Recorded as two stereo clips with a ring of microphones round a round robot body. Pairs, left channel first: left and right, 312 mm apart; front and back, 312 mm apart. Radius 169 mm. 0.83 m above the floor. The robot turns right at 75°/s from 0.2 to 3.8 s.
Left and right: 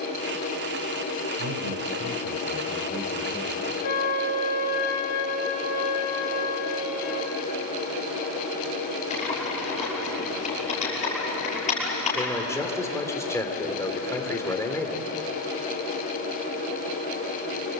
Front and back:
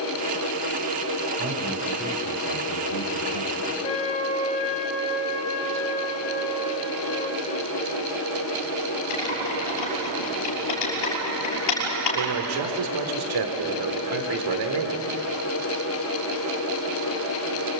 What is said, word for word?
They know just as much as Jeff did about the countries where they live.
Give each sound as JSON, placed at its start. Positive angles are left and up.
{"t": 1.4, "sound": "a man speaking", "azimuth_deg": -120, "distance_m": 5.5}
{"t": 3.8, "sound": "a flute", "azimuth_deg": 70, "distance_m": 3.0}
{"t": 9.1, "sound": "typing on a keyboard", "azimuth_deg": 20, "distance_m": 6.0}
{"t": 12.1, "sound": "a man speaking", "azimuth_deg": 170, "distance_m": 3.0}